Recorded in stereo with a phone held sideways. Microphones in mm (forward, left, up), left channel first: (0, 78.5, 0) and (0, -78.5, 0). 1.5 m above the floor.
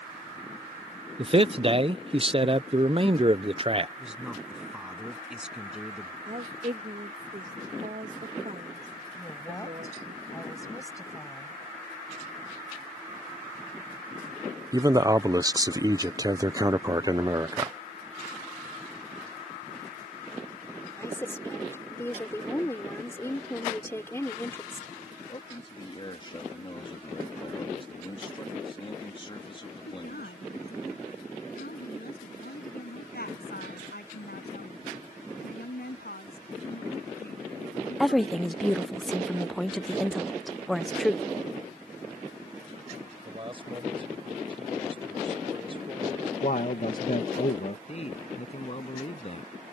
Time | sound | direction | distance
1.2 | a man speaking | 35° right (ahead or behind) | ?
4.0 | a man speaking | 5° right (ahead or behind) | ?
6.3 | a woman speaking | 55° right (ahead or behind) | ?
9.2 | a woman speaking | 20° left (ahead or behind) | ?
14.7 | a man speaking | 25° right (ahead or behind) | ?
21.0 | a woman speaking | 15° left (ahead or behind) | ?
25.3 | a man speaking | 35° left (ahead or behind) | ?
29.9 | a woman speaking | 85° left | ?
33.1 | a woman speaking | 85° left | ?
38.0 | a woman speaking | centre (ahead or behind) | ?
43.2 | a man speaking | 35° right (ahead or behind) | ?
46.4 | a man speaking | 55° left (ahead or behind) | ?
47.9 | a man speaking | 45° left (ahead or behind) | ?